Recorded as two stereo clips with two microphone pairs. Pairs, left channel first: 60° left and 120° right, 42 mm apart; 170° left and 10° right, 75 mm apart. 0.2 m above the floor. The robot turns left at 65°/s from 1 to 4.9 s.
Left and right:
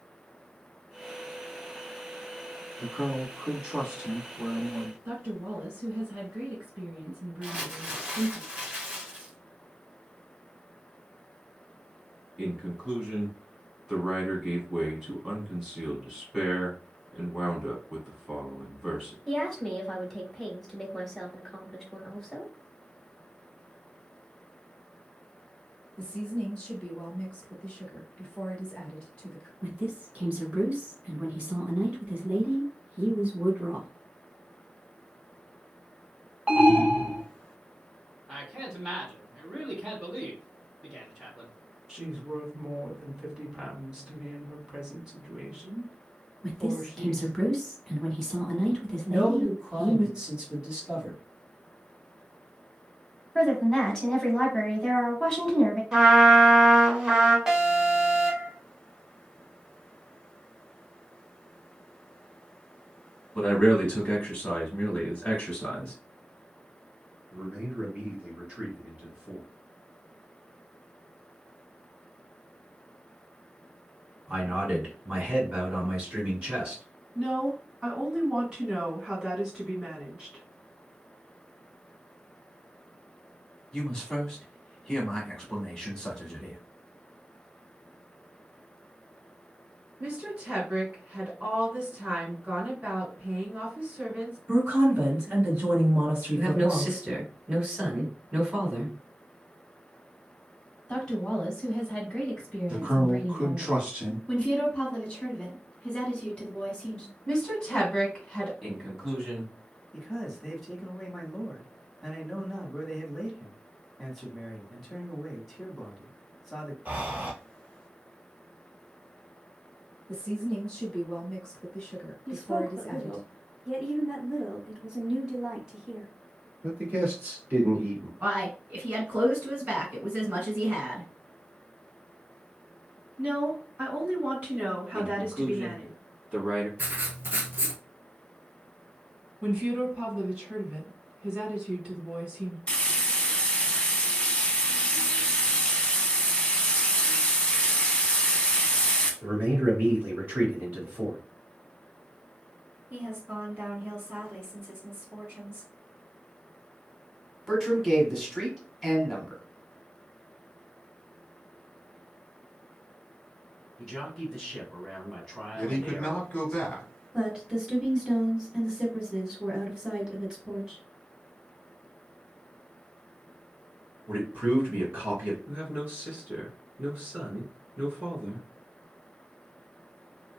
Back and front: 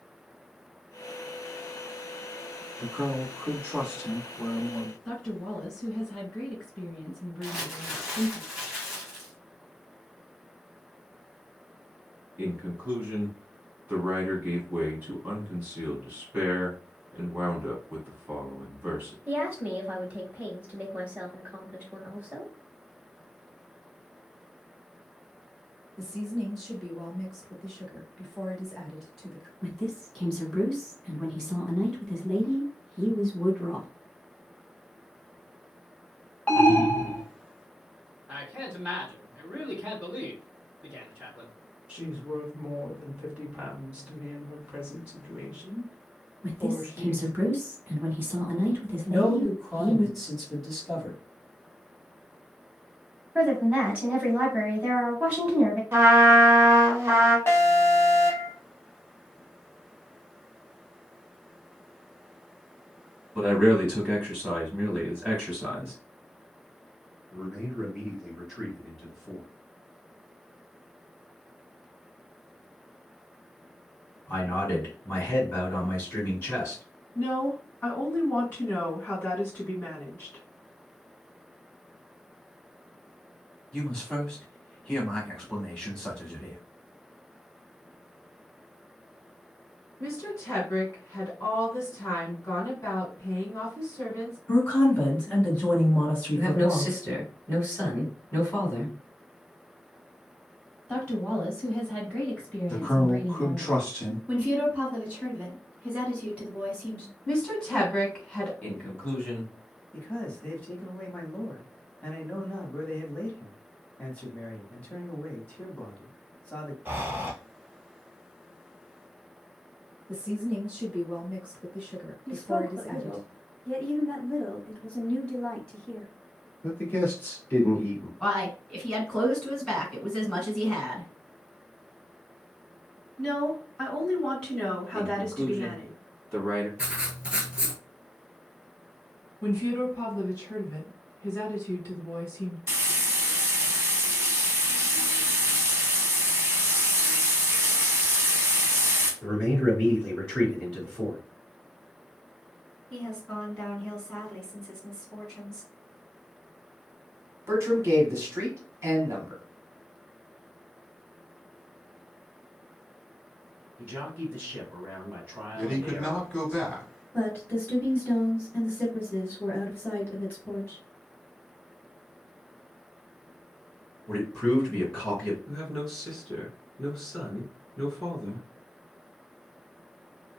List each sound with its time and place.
2.8 s a man speaking: 5° right, 1.5 m; by 5.0 s 145° right, 1.5 m
5.0 s a woman speaking: 115° right, 2 m
7.4 s crumpling: 100° right, 1.3 m
12.4 s a man speaking: 55° right, 1.5 m
19.3 s a woman speaking: 25° right, 1.1 m
26.0 s a woman speaking: 80° left, 1.1 m
29.6 s a woman speaking: 110° right, 1.5 m
36.5 s an alarm: 140° right, 0.8 m
38.3 s a man speaking: 65° right, 1.6 m
41.9 s a woman speaking: 65° right, 1.2 m
46.4 s a woman speaking: 10° right, 1.1 m
49.1 s a man speaking: 105° right, 1.3 m
53.4 s a woman speaking: straight ahead, 1.1 m
55.9 s a trumpet: 55° right, 0.9 m
57.5 s an alarm: 170° left, 0.8 m
63.4 s a man speaking: 55° left, 1.3 m
67.3 s a man speaking: 100° right, 1.4 m
74.3 s a man speaking: 155° right, 1.9 m
77.2 s a woman speaking: straight behind, 1.7 m
83.7 s a man speaking: 105° left, 1.0 m
90.0 s a woman speaking: 160° right, 1.9 m
94.5 s a woman speaking: 135° right, 1.9 m
96.3 s a man speaking: 155° right, 2 m
100.9 s a woman speaking: 120° left, 1.4 m
102.7 s a man speaking: 120° right, 1.1 m
104.3 s a woman speaking: 25° left, 1.6 m
107.2 s a woman speaking: 105° left, 1.6 m
108.6 s a man speaking: 155° left, 1.6 m
109.9 s a man speaking: 140° left, 1.0 m
116.8 s breathing: 75° right, 0.7 m
120.1 s a woman speaking: 35° left, 1.3 m
122.3 s a woman speaking: 160° right, 1.0 m
126.6 s a man speaking: 145° right, 1.6 m
128.2 s a man speaking: 115° right, 2 m
133.2 s a woman speaking: 115° right, 1.8 m
134.9 s a man speaking: 105° right, 1.9 m
136.8 s writing: 85° right, 0.8 m
139.4 s a woman speaking: 160° right, 2 m
142.7 s frying: 20° left, 0.5 m
149.2 s a man speaking: 125° right, 1.8 m
152.9 s a woman speaking: 110° right, 2 m
157.5 s a man speaking: 30° right, 1.2 m
163.8 s a man speaking: 25° right, 1.4 m
165.6 s a man speaking: 105° left, 1.2 m
167.1 s a woman speaking: 175° right, 1.5 m
174.1 s a man speaking: 115° right, 1.9 m
175.5 s a man speaking: 110° right, 2.0 m